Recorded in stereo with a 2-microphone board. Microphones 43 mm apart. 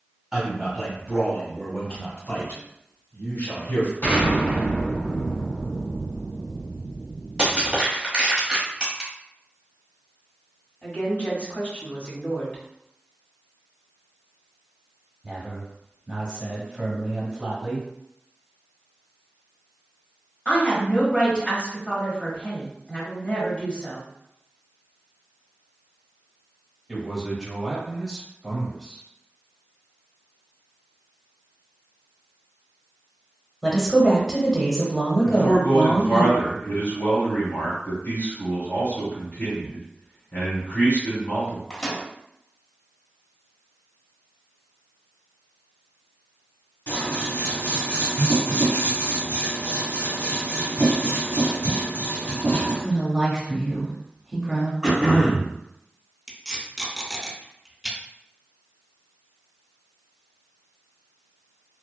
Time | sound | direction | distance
0.3 | a man speaking | 10° right (ahead or behind) | 1.7 m
4.0 | an explosion | 55° left (ahead or behind) | 1.7 m
7.4 | crushing | 20° right (ahead or behind) | 1.2 m
10.8 | a woman speaking | 35° left (ahead or behind) | 1.6 m
15.2 | a man speaking | 20° right (ahead or behind) | 1.0 m
20.4 | a woman speaking | 30° left (ahead or behind) | 1.7 m
26.9 | a man speaking | 5° right (ahead or behind) | 1.1 m
33.6 | a woman speaking | 5° left (ahead or behind) | 0.9 m
35.2 | a man speaking | 45° left (ahead or behind) | 1.8 m
41.7 | a microwave | 20° left (ahead or behind) | 0.9 m
46.9 | scissors | 60° left (ahead or behind) | 1.5 m
52.8 | a woman speaking | 20° right (ahead or behind) | 0.9 m
54.8 | throat clearing | 5° right (ahead or behind) | 1.7 m
56.3 | tape being pulled | 5° right (ahead or behind) | 0.8 m